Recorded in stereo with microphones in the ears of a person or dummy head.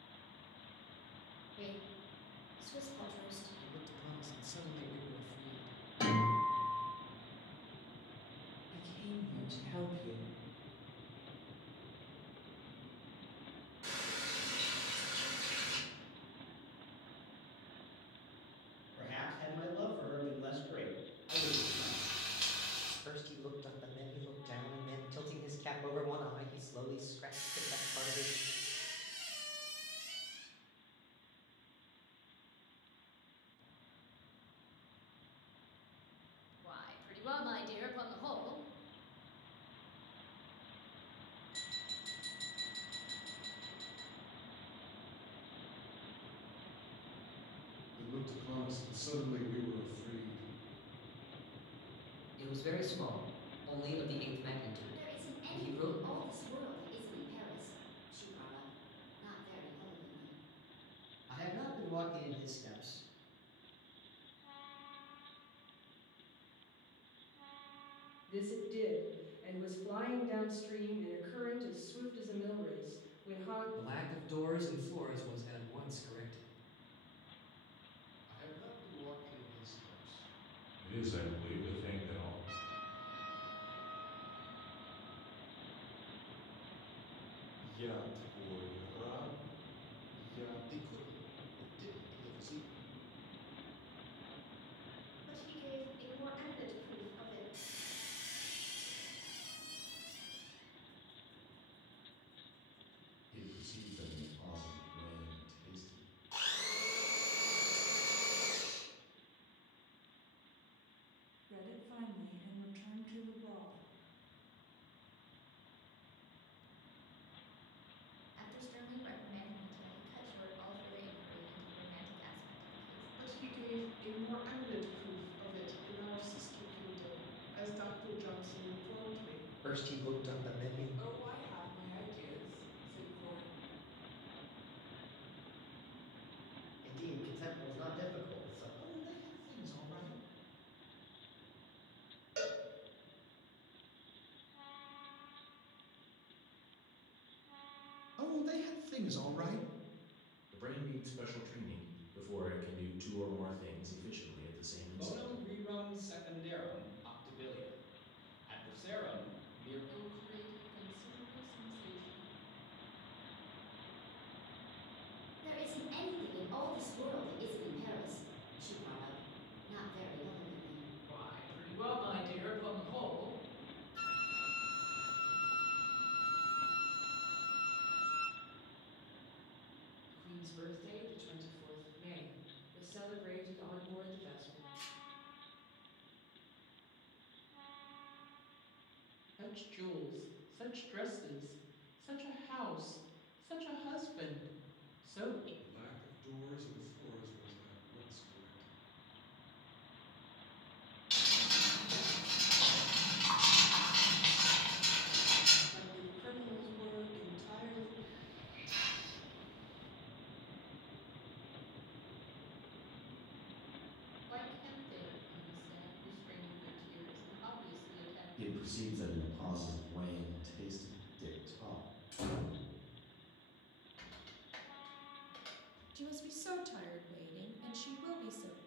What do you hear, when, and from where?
1.6 s a woman speaking: 30° left (ahead or behind), 1.1 m; by 3.5 s 65° left (ahead or behind), 0.9 m
3.6 s a man speaking: 60° left (ahead or behind), 0.6 m
6.0 s a guitar: 20° left (ahead or behind), 1.6 m
8.7 s a woman speaking: 30° left (ahead or behind), 0.8 m
13.8 s a running tap: 20° right (ahead or behind), 1.2 m
19.0 s a man speaking: 55° left (ahead or behind), 2.0 m
21.3 s frying: 5° right (ahead or behind), 0.7 m
23.1 s a man speaking: 10° left (ahead or behind), 0.6 m
27.3 s a squeak: 5° right (ahead or behind), 0.7 m
36.6 s a woman speaking: 70° left (ahead or behind), 0.6 m
41.5 s tapping: centre (ahead or behind), 2.0 m
48.0 s a man speaking: 10° right (ahead or behind), 0.8 m
52.4 s a man speaking: 60° left (ahead or behind), 1.3 m
55.0 s a woman speaking: 30° right (ahead or behind), 0.7 m
61.3 s a man speaking: 65° right (ahead or behind), 0.8 m
68.3 s a woman speaking: 5° left (ahead or behind), 1.1 m
73.8 s a man speaking: 20° left (ahead or behind), 0.7 m
78.3 s a man speaking: 50° left (ahead or behind), 1.9 m
80.8 s a man speaking: 55° left (ahead or behind), 1.4 m
82.5 s a trumpet: 5° right (ahead or behind), 1.6 m
87.6 s a man speaking: 40° left (ahead or behind), 0.7 m
90.7 s a man speaking: 65° right (ahead or behind), 0.8 m
95.3 s a woman speaking: 80° left, 1.3 m
97.5 s a squeak: 10° left (ahead or behind), 1.9 m
103.3 s a man speaking: 55° left (ahead or behind), 1.9 m
106.3 s a blender: 15° left (ahead or behind), 0.6 m
111.5 s a woman speaking: 45° right (ahead or behind), 0.5 m
118.4 s a woman speaking: 60° right (ahead or behind), 0.7 m
123.2 s a woman speaking: 75° right (ahead or behind), 0.8 m
129.6 s a man speaking: 5° left (ahead or behind), 0.8 m
131.0 s a woman speaking: 45° left (ahead or behind), 1.1 m
136.8 s a man speaking: 65° left (ahead or behind), 1.5 m
138.8 s a man speaking: 15° left (ahead or behind), 1.3 m
142.4 s a cowbell: 45° right (ahead or behind), 0.6 m
148.2 s a man speaking: 70° right (ahead or behind), 0.5 m
150.5 s a man speaking: 15° right (ahead or behind), 1.1 m
155.0 s a man speaking: centre (ahead or behind), 1.3 m
159.9 s a woman speaking: 55° right (ahead or behind), 0.8 m
165.4 s a woman speaking: 35° right (ahead or behind), 0.6 m
171.1 s a woman speaking: 60° left (ahead or behind), 1.8 m
173.9 s a flute: 65° left (ahead or behind), 1.0 m
180.1 s a woman speaking: 5° right (ahead or behind), 0.7 m
184.7 s crumpling: 35° left (ahead or behind), 1.9 m
189.4 s a woman speaking: centre (ahead or behind), 1.1 m
195.6 s a man speaking: 50° right (ahead or behind), 0.8 m
201.1 s dripping: centre (ahead or behind), 0.8 m
205.7 s a woman speaking: centre (ahead or behind), 1.5 m
208.0 s a hiss: 50° right (ahead or behind), 0.5 m
214.3 s a woman speaking: 65° right (ahead or behind), 1.0 m
218.4 s a man speaking: 20° right (ahead or behind), 1.5 m
222.1 s a door slam: 55° left (ahead or behind), 1.9 m
224.0 s a squeak: 5° left (ahead or behind), 1.0 m
225.9 s a woman speaking: 70° right (ahead or behind), 0.5 m